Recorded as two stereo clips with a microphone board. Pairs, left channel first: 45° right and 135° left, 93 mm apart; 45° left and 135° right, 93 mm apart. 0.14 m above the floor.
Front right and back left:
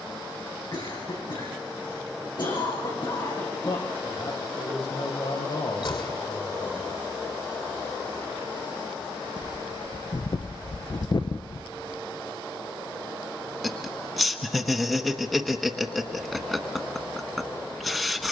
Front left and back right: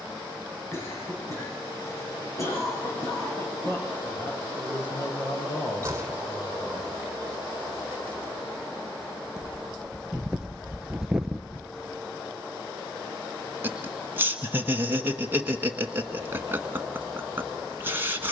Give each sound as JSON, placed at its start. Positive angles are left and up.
{"t": 0.7, "sound": "a cough", "azimuth_deg": -10, "distance_m": 10.0}
{"t": 3.6, "sound": "a man speaking", "azimuth_deg": -15, "distance_m": 6.0}
{"t": 5.8, "sound": "a gunshot", "azimuth_deg": -75, "distance_m": 2.0}
{"t": 9.4, "sound": "breathing", "azimuth_deg": -55, "distance_m": 0.9}
{"t": 13.6, "sound": "laughter", "azimuth_deg": -130, "distance_m": 1.1}